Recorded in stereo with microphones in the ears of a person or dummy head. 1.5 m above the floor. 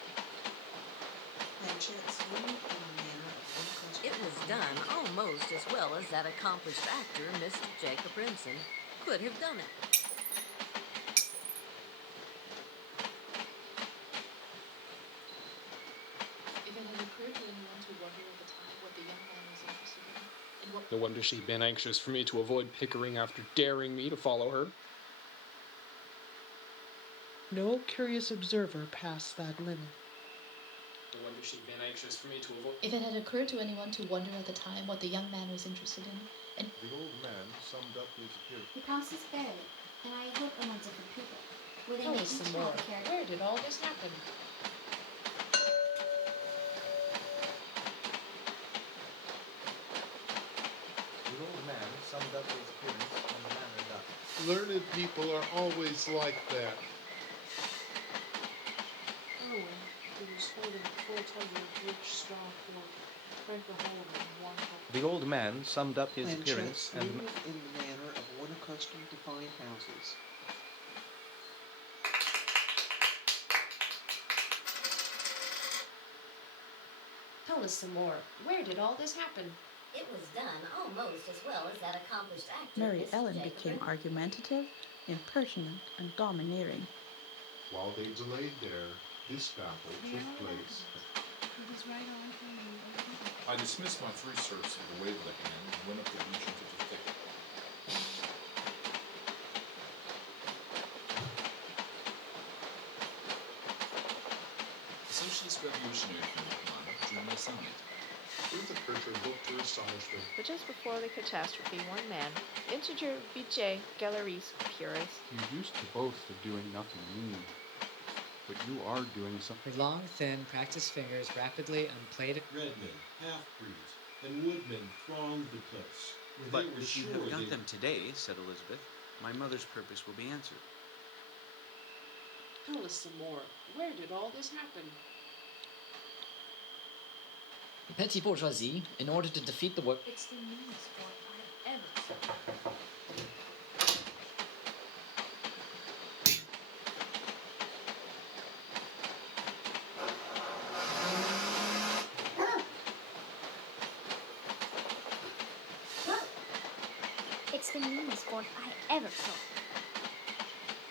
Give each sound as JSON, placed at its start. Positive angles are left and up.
{"t": 1.6, "sound": "a woman speaking", "side_deg": 50, "distance_m": 2.0}
{"t": 4.0, "sound": "a woman speaking", "side_deg": 50, "distance_m": 0.6}
{"t": 9.9, "sound": "breaking glass", "side_deg": -40, "distance_m": 3.5}
{"t": 16.6, "sound": "a woman speaking", "side_deg": -45, "distance_m": 2.5}
{"t": 20.9, "sound": "a man speaking", "side_deg": 30, "distance_m": 0.6}
{"t": 27.5, "sound": "a woman speaking", "side_deg": 10, "distance_m": 0.8}
{"t": 31.1, "sound": "a man speaking", "side_deg": 85, "distance_m": 2.5}
{"t": 32.8, "sound": "a woman speaking", "side_deg": -20, "distance_m": 1.9}
{"t": 36.8, "sound": "a man speaking", "side_deg": -30, "distance_m": 1.2}
{"t": 38.8, "sound": "a woman speaking", "side_deg": -35, "distance_m": 3.0}
{"t": 42.0, "sound": "a woman speaking", "side_deg": 35, "distance_m": 1.5}
{"t": 45.5, "sound": "a chime", "side_deg": 55, "distance_m": 1.6}
{"t": 51.2, "sound": "a man speaking", "side_deg": -20, "distance_m": 1.9}
{"t": 54.4, "sound": "a man speaking", "side_deg": -10, "distance_m": 1.5}
{"t": 59.4, "sound": "a woman speaking", "side_deg": -30, "distance_m": 5.5}
{"t": 64.9, "sound": "a man speaking", "side_deg": -10, "distance_m": 0.6}
{"t": 66.2, "sound": "a woman speaking", "side_deg": -10, "distance_m": 1.4}
{"t": 72.0, "sound": "a clap", "side_deg": -10, "distance_m": 2.0}
{"t": 74.7, "sound": "a dropped coin", "side_deg": 60, "distance_m": 2.5}
{"t": 77.5, "sound": "a woman speaking", "side_deg": 70, "distance_m": 2.5}
{"t": 79.9, "sound": "a woman speaking", "side_deg": -45, "distance_m": 5.5}
{"t": 82.8, "sound": "a woman speaking", "side_deg": 60, "distance_m": 0.7}
{"t": 87.7, "sound": "a man speaking", "side_deg": -25, "distance_m": 3.5}
{"t": 90.0, "sound": "a woman speaking", "side_deg": 55, "distance_m": 1.9}
{"t": 93.5, "sound": "a man speaking", "side_deg": -50, "distance_m": 3.0}
{"t": 97.9, "sound": "a snare drum", "side_deg": 0, "distance_m": 6.5}
{"t": 101.2, "sound": "a whoosh", "side_deg": -25, "distance_m": 4.0}
{"t": 105.1, "sound": "a man speaking", "side_deg": -75, "distance_m": 2.0}
{"t": 108.5, "sound": "a man speaking", "side_deg": -50, "distance_m": 2.5}
{"t": 110.4, "sound": "a woman speaking", "side_deg": 0, "distance_m": 0.6}
{"t": 115.3, "sound": "a man speaking", "side_deg": -5, "distance_m": 0.7}
{"t": 119.7, "sound": "a man speaking", "side_deg": -50, "distance_m": 1.0}
{"t": 122.5, "sound": "a man speaking", "side_deg": -75, "distance_m": 3.0}
{"t": 126.5, "sound": "a man speaking", "side_deg": 75, "distance_m": 0.8}
{"t": 132.7, "sound": "a woman speaking", "side_deg": -20, "distance_m": 1.6}
{"t": 137.9, "sound": "a man speaking", "side_deg": 50, "distance_m": 1.0}
{"t": 140.1, "sound": "a woman speaking", "side_deg": 65, "distance_m": 1.7}
{"t": 142.1, "sound": "knocking", "side_deg": -65, "distance_m": 1.8}
{"t": 146.2, "sound": "a clunk", "side_deg": -15, "distance_m": 0.8}
{"t": 149.9, "sound": "a blender", "side_deg": -5, "distance_m": 5.5}
{"t": 152.1, "sound": "a dog barking", "side_deg": -20, "distance_m": 4.5}
{"t": 157.5, "sound": "a woman speaking", "side_deg": -15, "distance_m": 0.6}